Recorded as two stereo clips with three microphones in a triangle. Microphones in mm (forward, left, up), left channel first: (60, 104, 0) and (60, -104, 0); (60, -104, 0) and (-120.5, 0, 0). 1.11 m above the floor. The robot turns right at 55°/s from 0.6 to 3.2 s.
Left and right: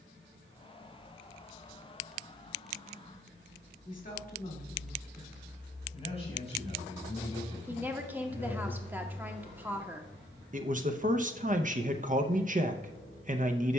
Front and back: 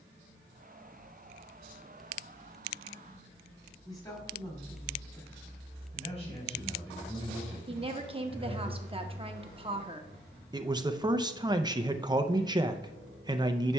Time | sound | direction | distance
3.9 | a woman speaking | 40° left | 2.5 m
5.9 | a man speaking | 30° left | 3.5 m
7.7 | a woman speaking | 165° right | 0.7 m
10.5 | a man speaking | 140° right | 0.6 m